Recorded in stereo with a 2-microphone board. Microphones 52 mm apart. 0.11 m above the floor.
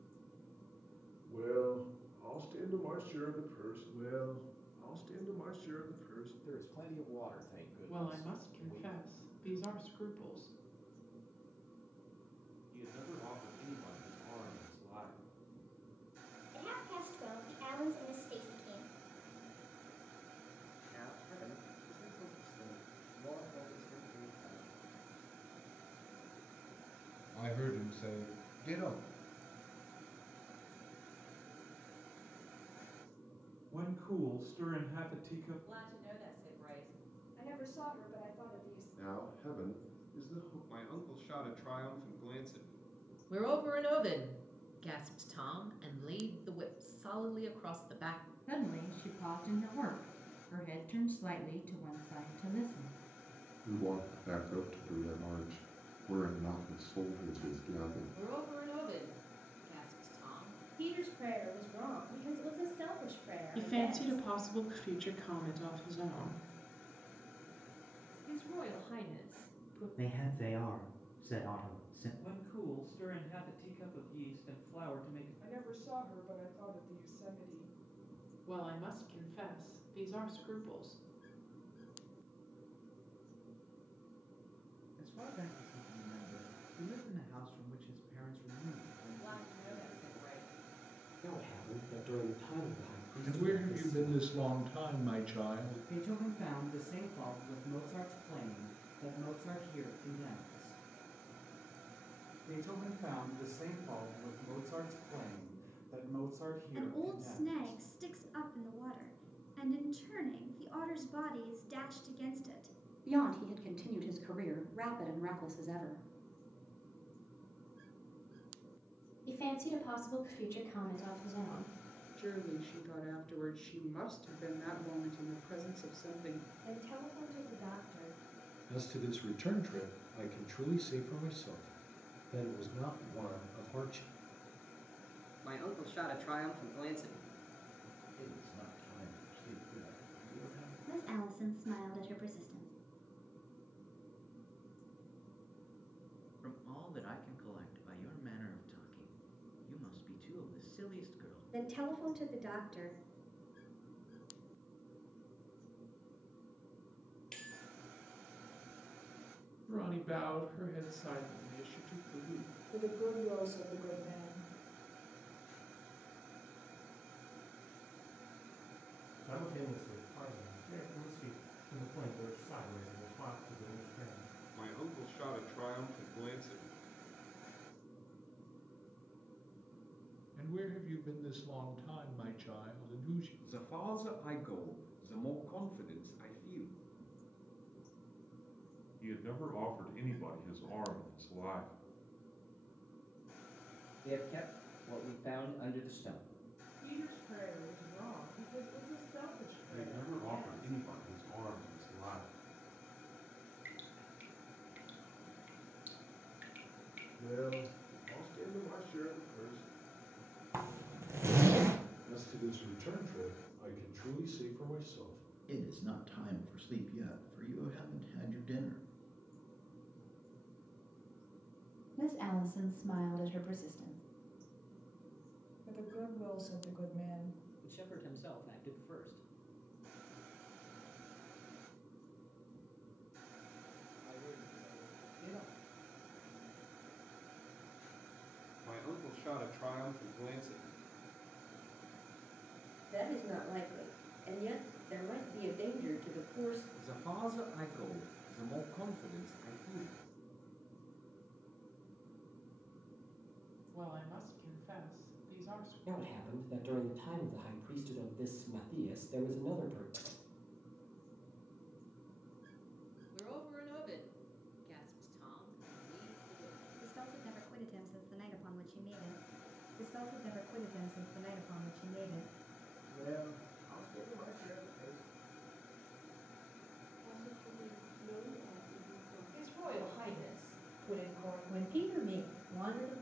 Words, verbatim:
Well, I'll stand to my share of the purse. Well, I'll stand to my share of the purse. There is plenty of water, thank goodness. Well, I must confess, these are scruples. He had never offered anyone his arm in his life. At half past twelve, the Allens and Miss Stacy came. Now, heaven isn't going to sleep, nor will it sleep any time. I heard him say, "Get up." When cool, stir in half a teacup. Glad to know that, said Bryce. I never saw her, but I thought of these. Now, heaven is the hope. My uncle shot a triumphant glance at me. "We're over in Ovid," gasped Tom, and laid the whip solidly across the back. Suddenly, she paused in her work, her head turned slightly to one side to listen. We walked back up to the red arch, where a knot of soldiers was gathered. "We're over in Ovid," gasped Tom. Peter's prayer was wrong, because it was a selfish prayer. He I fancied guess. a possible future comment of his own. "His Royal Highness." "Mayhap they are," said Otto. "When cool, stir in half a teacup of yeast and flour to make a..." I never saw her, but I thought of the Yosemite. Well, I must confess, these are scruples. As far back as he can remember, he lived in a house from which his parents removed. I'm glad to know that, said Bryce. "No, it happened, but during the time of the high priest..." "And where have you been this long time, my child?" Beethoven found the same fault with Mozart's playing that Mozart here condemns. Beethoven found the same fault with Mozart's playing that Mozart here condemns. An old snag sticks up in the water, and in turning, the otter's body is dashed against it. Beyond, he had continued his career, rapid and reckless as ever. He fancied a possible future comment of his own. Surely, she thought afterwards, she must have been that moment in the presence of something. Then telephone to the doctor. As to this return trip, I can truly say for myself that it was not one of hardship. My uncle shot a triumphant glance at me. It is not time for sleep yet, for your heaven. Miss Allison smiled at her persistence. From all that I can collect by your manner of talking, you must be two of the silliest girls. Then telephone to the doctor. Ronnie bowed her head silently as she took the loop. "For the good will," said the good man. Simultaneously, Tarzan, there from his feet, and the plane lurched sideways in response to the new strain. My uncle shot a triumphant glance at me. "And where have you been this long time, my child, and who's..." "The farther I go, the more confidence I feel." He had never offered anybody his arm in his life. They have kept what we found under the stone. Peter's prayer was wrong because it was a selfish prayer. He had never offered anybody his arm in his life. Well, I'll stand to my share of the purse. As to this return trip, I can truly say for myself, it is not time for sleep yet, for you haven't had your dinner. Miss Allison smiled at her persistence. "For the good will," said the good man. The shepherd himself acted first. I heard him say, "Get up." My uncle shot a triumphant glance at me. "That is not likely, and yet there might be a danger to the poor..." "The farther I go, the more confidence I feel." Well, I must confess, these are... Now it happened that during the time of the high priesthood of this Matthias, there was another person. "We're over in Ovid," gasped Tom, and laid the whip. This felt had never quitted him since the night upon which he made it. This felt had never quitted him since the night upon which he made it. Well, I'll stand to my share of the purse. Positively, no law even for... His Royal Highness, put in Cork. When Peter Meek wandered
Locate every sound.
1.2 s a man speaking: 50° right (ahead or behind), 2.5 m
3.9 s a man speaking: 5° left (ahead or behind), 1.4 m
6.4 s a man speaking: 65° left (ahead or behind), 3 m
7.9 s a woman speaking: 25° left (ahead or behind), 2.5 m
12.7 s a man speaking: 45° right (ahead or behind), 2.5 m
16.5 s a woman speaking: 40° right (ahead or behind), 2.5 m
20.9 s a man speaking: 15° left (ahead or behind), 1.1 m
27.3 s a man speaking: 25° left (ahead or behind), 1.4 m
33.7 s a man speaking: 60° right (ahead or behind), 3.5 m
35.6 s a woman speaking: 45° right (ahead or behind), 2.5 m
37.4 s a woman speaking: 55° left (ahead or behind), 2.5 m
39.0 s a man speaking: 25° left (ahead or behind), 1.7 m
40.7 s a man speaking: 15° left (ahead or behind), 1.4 m
43.3 s a woman speaking: 20° right (ahead or behind), 1.1 m
48.5 s a woman speaking: 35° left (ahead or behind), 1.5 m
53.6 s a man speaking: 10° right (ahead or behind), 1.6 m
58.1 s a woman speaking: 55° right (ahead or behind), 2.5 m
60.8 s a woman speaking: 50° right (ahead or behind), 2.0 m
63.5 s a woman speaking: 10° left (ahead or behind), 1.2 m
68.3 s a woman speaking: 30° left (ahead or behind), 2 m
70.0 s a man speaking: 35° left (ahead or behind), 1.3 m
72.2 s a man speaking: 45° left (ahead or behind), 1.6 m
75.4 s a woman speaking: 25° right (ahead or behind), 1.9 m
78.5 s a woman speaking: 10° left (ahead or behind), 1.9 m
85.0 s a man speaking: 20° right (ahead or behind), 1.2 m
89.2 s a woman speaking: 40° left (ahead or behind), 1.9 m
91.2 s a man speaking: 5° left (ahead or behind), 2 m
93.2 s a man speaking: 20° right (ahead or behind), 1.1 m
95.9 s a man speaking: 15° left (ahead or behind), 1.9 m
102.5 s a man speaking: 70° right (ahead or behind), 3 m
106.7 s a woman speaking: 5° left (ahead or behind), 1.2 m
113.1 s a woman speaking: 15° right (ahead or behind), 1.7 m
119.3 s a woman speaking: 55° left (ahead or behind), 2.5 m
122.2 s a woman speaking: 10° left (ahead or behind), 1.3 m
126.6 s a woman speaking: 50° right (ahead or behind), 2.5 m
128.7 s a man speaking: 10° left (ahead or behind), 1.3 m
135.4 s a man speaking: 15° left (ahead or behind), 1.1 m
138.2 s a man speaking: 35° left (ahead or behind), 1.9 m
140.9 s a woman speaking: 20° right (ahead or behind), 1.1 m
146.4 s a man speaking: 20° left (ahead or behind), 1.1 m
151.5 s a woman speaking: 10° right (ahead or behind), 1.7 m
157.3 s a bell: 10° left (ahead or behind), 0.9 m
159.7 s a woman speaking: centre (ahead or behind), 1.7 m
162.7 s a woman speaking: 50° right (ahead or behind), 2.5 m
169.3 s a man speaking: 50° left (ahead or behind), 2.5 m
174.6 s a man speaking: 20° left (ahead or behind), 1.3 m
180.4 s a man speaking: 15° right (ahead or behind), 1.1 m
183.4 s a man speaking: 35° left (ahead or behind), 1.3 m
189.0 s a man speaking: 30° left (ahead or behind), 1.5 m
194.0 s a man speaking: 45° left (ahead or behind), 3.5 m
196.8 s a woman speaking: 65° left (ahead or behind), 4 m
199.7 s a man speaking: 55° right (ahead or behind), 3.5 m
203.7 s dripping: 30° right (ahead or behind), 1.6 m
207.1 s a man speaking: 20° left (ahead or behind), 1.3 m
210.5 s a zipper: 65° right (ahead or behind), 1.0 m
212.1 s a man speaking: 65° right (ahead or behind), 3 m
215.5 s a man speaking: 25° right (ahead or behind), 1.6 m
222.0 s a woman speaking: 40° left (ahead or behind), 2.5 m
225.7 s a woman speaking: centre (ahead or behind), 2 m
227.6 s a man speaking: 45° left (ahead or behind), 1.6 m
234.0 s a man speaking: 60° right (ahead or behind), 2 m
238.6 s a man speaking: 20° right (ahead or behind), 1.6 m
242.9 s a woman speaking: 45° right (ahead or behind), 2.5 m
246.8 s a man speaking: 10° right (ahead or behind), 1.3 m
253.7 s a woman speaking: 65° right (ahead or behind), 4 m
255.9 s a man speaking: 45° right (ahead or behind), 3 m
259.9 s scissors: 50° right (ahead or behind), 3.5 m
263.1 s a woman speaking: centre (ahead or behind), 1.8 m
266.8 s a woman speaking: 10° right (ahead or behind), 1.1 m
269.8 s a woman speaking: 20° right (ahead or behind), 1.1 m
272.9 s a man speaking: 45° right (ahead or behind), 3.5 m
277.0 s a woman speaking: 15° right (ahead or behind), 1.5 m
279.3 s a woman speaking: 55° right (ahead or behind), 2.5 m
281.5 s a woman speaking: 45° right (ahead or behind), 2.5 m